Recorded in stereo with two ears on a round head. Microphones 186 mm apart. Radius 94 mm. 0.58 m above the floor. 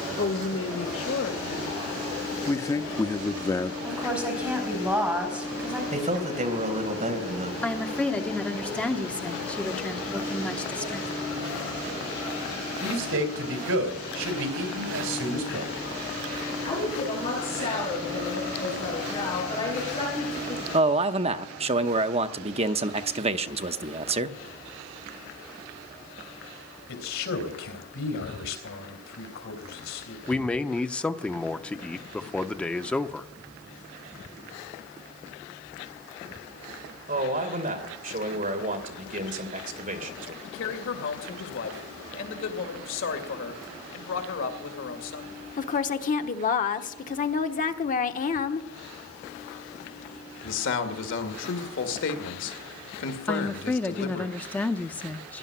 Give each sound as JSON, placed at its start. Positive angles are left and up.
{"t": 0.2, "sound": "a woman speaking", "side_deg": 50, "distance_m": 1.3}
{"t": 2.5, "sound": "a man speaking", "side_deg": 15, "distance_m": 0.7}
{"t": 3.8, "sound": "a woman speaking", "side_deg": -5, "distance_m": 4.5}
{"t": 5.9, "sound": "a man speaking", "side_deg": -35, "distance_m": 3.0}
{"t": 7.6, "sound": "a woman speaking", "side_deg": 5, "distance_m": 1.4}
{"t": 12.8, "sound": "a man speaking", "side_deg": -75, "distance_m": 3.5}
{"t": 16.6, "sound": "a woman speaking", "side_deg": 25, "distance_m": 7.0}
{"t": 20.7, "sound": "a man speaking", "side_deg": -30, "distance_m": 0.6}
{"t": 26.9, "sound": "a man speaking", "side_deg": 70, "distance_m": 3.5}
{"t": 30.3, "sound": "a man speaking", "side_deg": 5, "distance_m": 0.7}
{"t": 37.1, "sound": "a man speaking", "side_deg": -40, "distance_m": 2.5}
{"t": 40.5, "sound": "a man speaking", "side_deg": 65, "distance_m": 2.5}
{"t": 45.6, "sound": "a woman speaking", "side_deg": 40, "distance_m": 1.1}
{"t": 50.4, "sound": "a man speaking", "side_deg": 65, "distance_m": 2.0}
{"t": 53.3, "sound": "a woman speaking", "side_deg": 10, "distance_m": 0.6}